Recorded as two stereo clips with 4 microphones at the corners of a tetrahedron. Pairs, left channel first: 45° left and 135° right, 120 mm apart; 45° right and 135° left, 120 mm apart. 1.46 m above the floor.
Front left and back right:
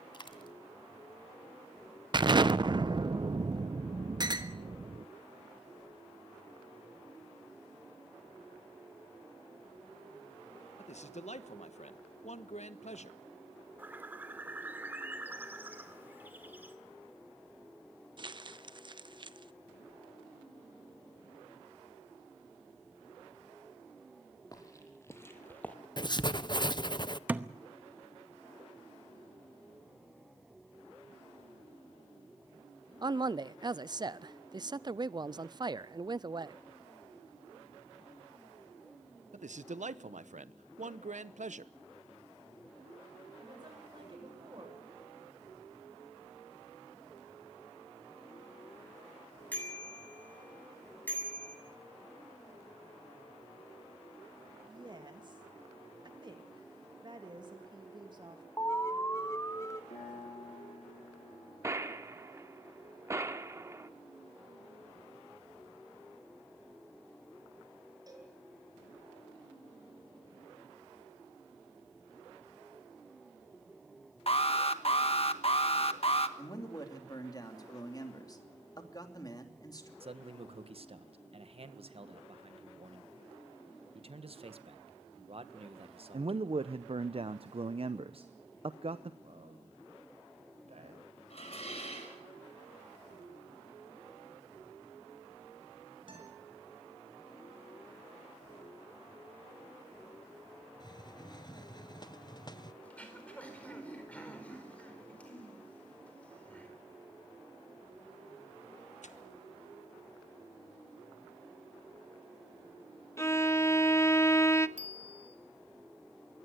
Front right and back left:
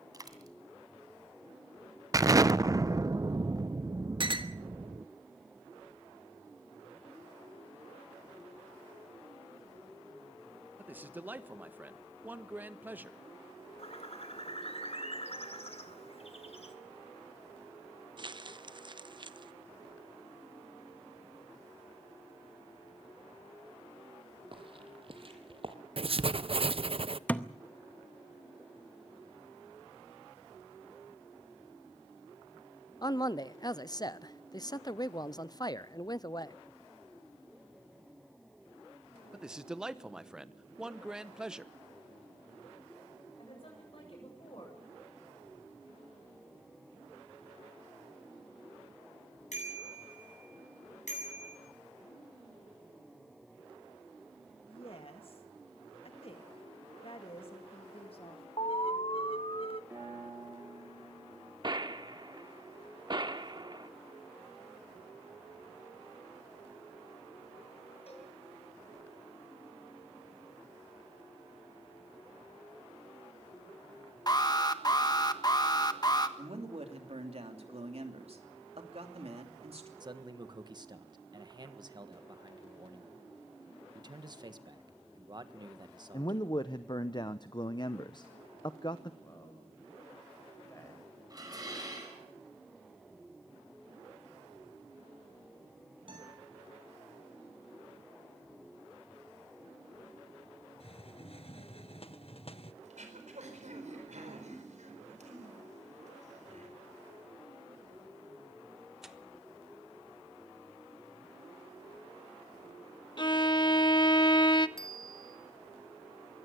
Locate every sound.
0.1 s a dropped coin: 85° left, 2 m
2.1 s an explosion: 170° right, 0.5 m
4.2 s a clink: 175° left, 1.2 m
10.8 s a man speaking: 60° left, 1.0 m
13.8 s a bird: 65° right, 1.8 m
18.2 s crumpling: straight behind, 0.7 m
24.5 s footsteps: 100° left, 3 m; by 25.8 s 120° left, 2 m
26.0 s writing: 95° left, 0.6 m
27.3 s a thud: 95° right, 0.8 m
33.0 s a man speaking: 90° right, 0.5 m
39.3 s a man speaking: 140° right, 0.9 m
43.4 s a woman speaking: 85° right, 7.5 m
49.5 s a bicycle bell: 30° right, 7.5 m
54.7 s a woman speaking: 85° right, 2.5 m
58.6 s an alarm: 20° right, 1.0 m
59.9 s a piano: 70° left, 8.5 m
61.6 s a gunshot: 170° left, 1.3 m
68.1 s a cowbell: 75° right, 5.5 m
74.3 s an alarm: 10° left, 1.4 m
76.4 s a man speaking: 105° left, 3 m
80.0 s a man speaking: 170° right, 1.4 m
86.1 s a man speaking: 95° right, 0.7 m
89.2 s a man speaking: 110° right, 6 m
91.3 s dishes clattering: 80° left, 5 m
96.1 s a guitar: straight behind, 6.5 m
100.8 s a hiss: 10° right, 0.9 m
102.8 s throat clearing: 125° left, 4.5 m
109.0 s tearing paper: 50° left, 1.2 m
113.2 s a violin: 10° right, 0.6 m
114.8 s a bicycle bell: 130° right, 2 m